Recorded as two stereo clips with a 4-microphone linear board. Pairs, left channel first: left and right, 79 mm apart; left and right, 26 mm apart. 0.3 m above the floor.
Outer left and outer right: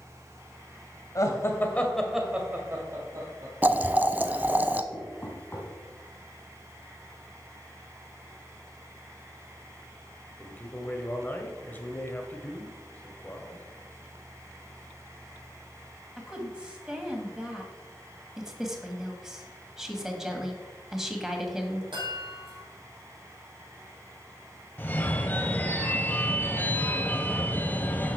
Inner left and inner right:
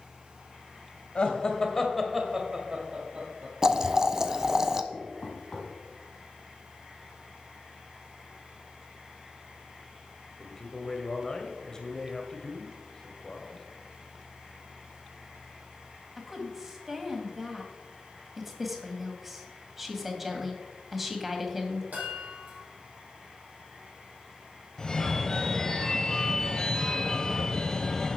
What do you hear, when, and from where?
1.1 s laughter: 45° left (ahead or behind), 1.9 m; by 3.5 s 50° right (ahead or behind), 2.5 m
3.6 s boiling: 20° right (ahead or behind), 0.5 m
4.9 s knocking: 25° left (ahead or behind), 2.5 m
10.4 s a man speaking: 25° left (ahead or behind), 1.4 m
16.2 s a woman speaking: 15° right (ahead or behind), 1.7 m
18.4 s a woman speaking: 5° right (ahead or behind), 1.7 m
21.9 s a chime: 80° right, 5 m
24.8 s a phone ringing: 20° left (ahead or behind), 0.8 m